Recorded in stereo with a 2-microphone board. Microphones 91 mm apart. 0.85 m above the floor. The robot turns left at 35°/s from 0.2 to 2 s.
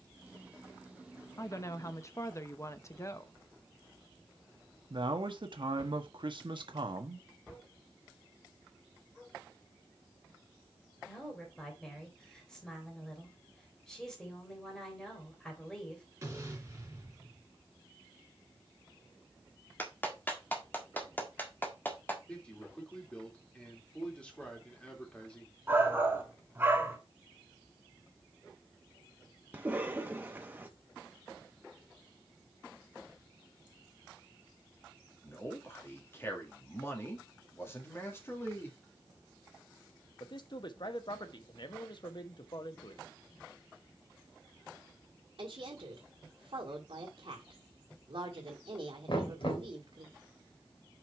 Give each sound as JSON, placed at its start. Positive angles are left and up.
{"t": 1.4, "sound": "a woman speaking", "side_deg": 35, "distance_m": 0.7}
{"t": 4.9, "sound": "a man speaking", "side_deg": -65, "distance_m": 1.1}
{"t": 11.1, "sound": "a woman speaking", "side_deg": 5, "distance_m": 3.0}
{"t": 16.2, "sound": "an explosion", "side_deg": -35, "distance_m": 2.5}
{"t": 19.8, "sound": "a clap", "side_deg": 20, "distance_m": 1.5}
{"t": 22.3, "sound": "a man speaking", "side_deg": 10, "distance_m": 2.5}
{"t": 25.7, "sound": "a shout", "side_deg": -20, "distance_m": 3.5}
{"t": 29.5, "sound": "a cough", "side_deg": -20, "distance_m": 0.7}
{"t": 35.2, "sound": "a man speaking", "side_deg": 25, "distance_m": 2.0}
{"t": 40.2, "sound": "a man speaking", "side_deg": 55, "distance_m": 1.0}
{"t": 45.4, "sound": "a woman speaking", "side_deg": -75, "distance_m": 1.8}
{"t": 49.1, "sound": "knocking", "side_deg": 65, "distance_m": 2.5}